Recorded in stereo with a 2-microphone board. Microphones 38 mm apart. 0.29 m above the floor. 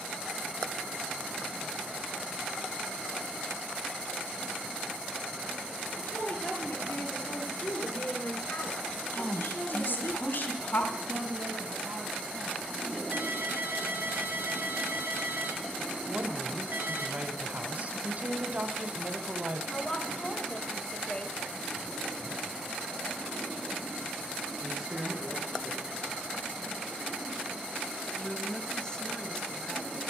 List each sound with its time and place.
6.0 s a woman speaking: 50° left (ahead or behind), 5.5 m; by 10.1 s 70° left (ahead or behind), 4 m
9.1 s a woman speaking: 60° left (ahead or behind), 2.5 m
11.1 s a woman speaking: 50° right (ahead or behind), 2 m
13.1 s a ringtone: 75° right (ahead or behind), 2.5 m
16.1 s a woman speaking: 45° right (ahead or behind), 1.3 m
19.7 s a woman speaking: 25° left (ahead or behind), 1.0 m
24.6 s a man speaking: 10° right (ahead or behind), 5 m
28.2 s a woman speaking: 20° left (ahead or behind), 1.4 m